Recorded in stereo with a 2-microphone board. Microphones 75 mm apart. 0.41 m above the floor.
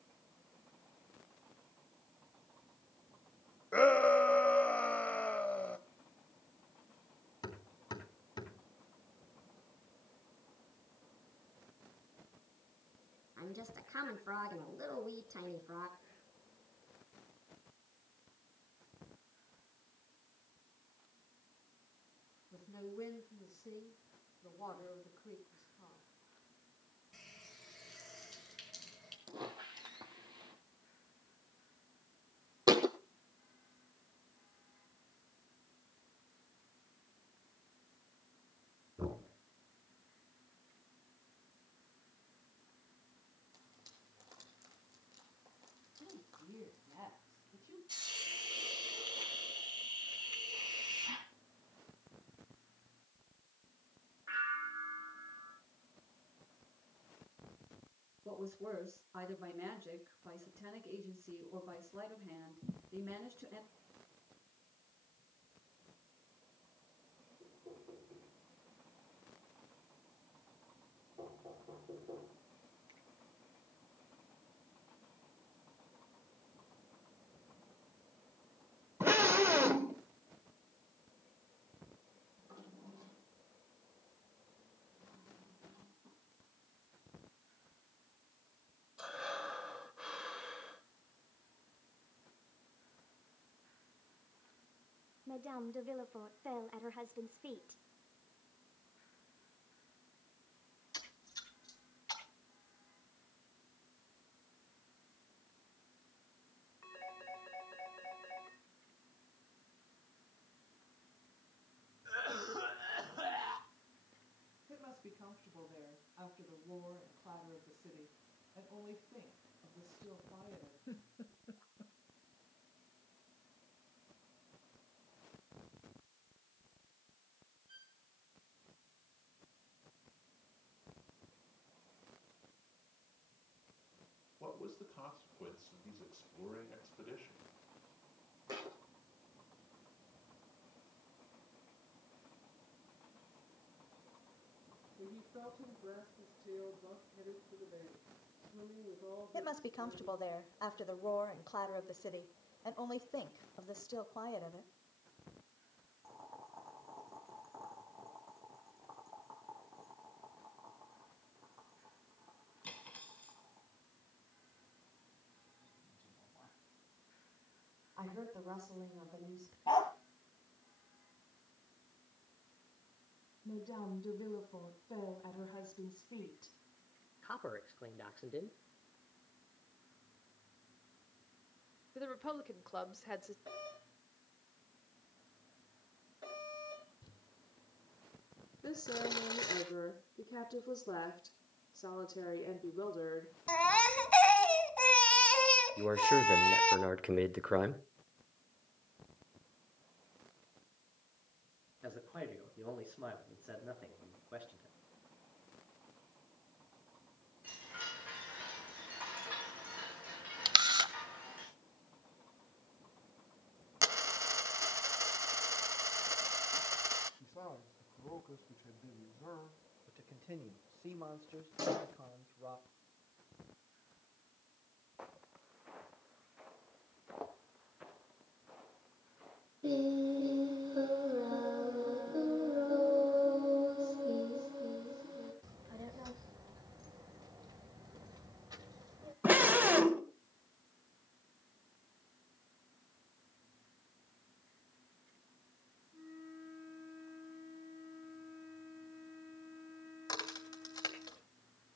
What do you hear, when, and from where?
3.7 s a shout: 20° left (ahead or behind), 1.5 m
7.4 s hammering: 70° left (ahead or behind), 3.5 m
13.4 s a woman speaking: 45° right (ahead or behind), 3.5 m
16.0 s whispering: 65° right (ahead or behind), 9 m
22.5 s a man speaking: 40° left (ahead or behind), 4.5 m
27.1 s a running tap: centre (ahead or behind), 3 m
29.3 s a squeak: 75° right (ahead or behind), 2 m
32.7 s a thud: 60° right (ahead or behind), 0.9 m
39.0 s knocking: 45° right (ahead or behind), 4 m
43.5 s frying: 55° right (ahead or behind), 4.5 m
46.0 s a woman speaking: 45° right (ahead or behind), 9 m
47.9 s a hiss: 75° right (ahead or behind), 1.9 m
54.3 s a bell: 50° right (ahead or behind), 5 m
58.2 s a woman speaking: 35° right (ahead or behind), 5 m
62.6 s a thud: 70° right (ahead or behind), 0.8 m
67.4 s knocking: 85° right, 6 m
72.9 s a finger snap: 80° right, 6.5 m
79.0 s a scream: 30° right (ahead or behind), 1.6 m
82.4 s a drawer: 45° right (ahead or behind), 8.5 m
89.0 s breathing: 10° right (ahead or behind), 1.1 m
95.3 s a woman speaking: 20° right (ahead or behind), 1.1 m
100.9 s a splash: 60° left (ahead or behind), 3 m
106.8 s a phone ringing: 35° left (ahead or behind), 3 m
112.0 s a cough: 60° right (ahead or behind), 2.5 m
114.7 s a woman speaking: 45° right (ahead or behind), 4 m
120.9 s a giggle: 45° left (ahead or behind), 1.7 m
127.7 s a violin: 85° right, 7.5 m
134.4 s a man speaking: 5° left (ahead or behind), 8 m
138.5 s a thud: 60° right (ahead or behind), 8.5 m
145.0 s a woman speaking: 70° right (ahead or behind), 5 m
149.3 s a woman speaking: 55° left (ahead or behind), 1.4 m
156.0 s boiling: 50° right (ahead or behind), 4 m
162.6 s cutlery clinking: 20° left (ahead or behind), 1.8 m
168.0 s a woman speaking: 50° right (ahead or behind), 4 m
169.7 s a dog barking: 75° left (ahead or behind), 2 m
173.4 s a woman speaking: 70° left (ahead or behind), 3.5 m
177.2 s a man speaking: 20° left (ahead or behind), 0.9 m
181.9 s a woman speaking: 5° right (ahead or behind), 1.0 m
183.4 s a doorbell: 75° right (ahead or behind), 6 m
187.0 s crumpling: 70° left (ahead or behind), 2.5 m
188.6 s a woman speaking: 65° left (ahead or behind), 4 m
193.5 s a baby crying: 15° left (ahead or behind), 0.8 m
195.8 s a man speaking: 15° right (ahead or behind), 1.2 m
201.8 s a man speaking: 20° right (ahead or behind), 5 m
207.4 s a chime: 25° right (ahead or behind), 7 m
210.4 s a camera shutter: 80° right, 0.6 m
213.8 s a dropped coin: 40° right (ahead or behind), 0.6 m
217.2 s a man speaking: 45° left (ahead or behind), 2.5 m
219.9 s a man speaking: 40° right (ahead or behind), 1.5 m
221.6 s a door slam: 50° right (ahead or behind), 4.5 m
225.0 s footsteps: 15° right (ahead or behind), 0.9 m; by 229.4 s 10° right (ahead or behind), 3.5 m
229.6 s singing: 80° right, 6.5 m
235.4 s a child speaking: 60° right (ahead or behind), 1.1 m
239.2 s a scream: 25° right (ahead or behind), 1.6 m
245.9 s a flute: 45° right (ahead or behind), 10 m
250.1 s a crack: 60° left (ahead or behind), 3 m